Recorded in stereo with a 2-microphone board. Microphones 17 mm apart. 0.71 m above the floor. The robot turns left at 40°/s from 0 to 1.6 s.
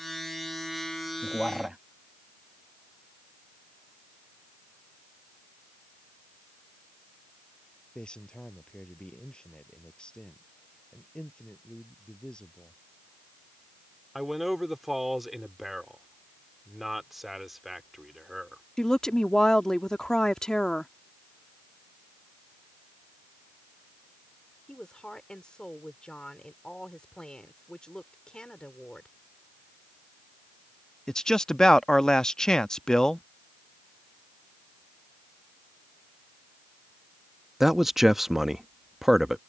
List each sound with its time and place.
1.2 s a man speaking: 30° right (ahead or behind); by 1.8 s 20° right (ahead or behind)
8.0 s a man speaking: 70° left (ahead or behind)
14.2 s a man speaking: 15° right (ahead or behind)
18.8 s a woman speaking: 40° left (ahead or behind)
24.7 s a woman speaking: 70° left (ahead or behind)
31.1 s a man speaking: 40° left (ahead or behind)
37.6 s a man speaking: 25° right (ahead or behind)